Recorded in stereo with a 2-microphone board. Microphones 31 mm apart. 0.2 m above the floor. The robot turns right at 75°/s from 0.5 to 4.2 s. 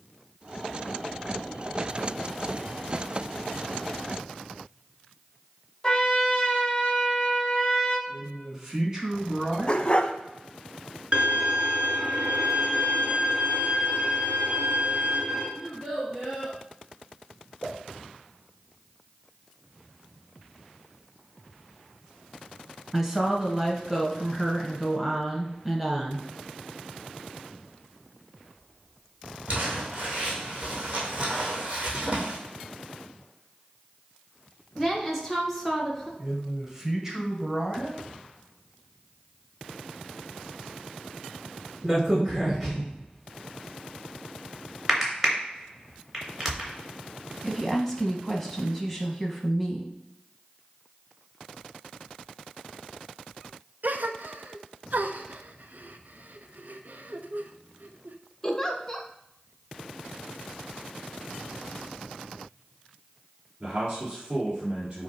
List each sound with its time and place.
5.8 s a trumpet: 20° left (ahead or behind), 1.3 m
8.1 s a man speaking: 10° right (ahead or behind), 1.9 m
9.7 s a dog barking: 35° left (ahead or behind), 0.6 m
11.1 s a violin: 20° right (ahead or behind), 2 m
15.6 s a child speaking: 25° right (ahead or behind), 2.5 m
17.6 s a pop: 45° left (ahead or behind), 2.0 m
22.9 s a woman speaking: 10° right (ahead or behind), 1.6 m
29.5 s crumpling: 35° right (ahead or behind), 2.5 m
34.8 s a woman speaking: centre (ahead or behind), 1.8 m
36.2 s a man speaking: 15° right (ahead or behind), 1.6 m
41.8 s a crack: 10° right (ahead or behind), 3 m
47.4 s a woman speaking: 10° left (ahead or behind), 1.2 m
53.8 s a gasp: 65° right (ahead or behind), 0.5 m
58.4 s a giggle: 15° left (ahead or behind), 0.8 m
63.6 s a man speaking: 20° right (ahead or behind), 3 m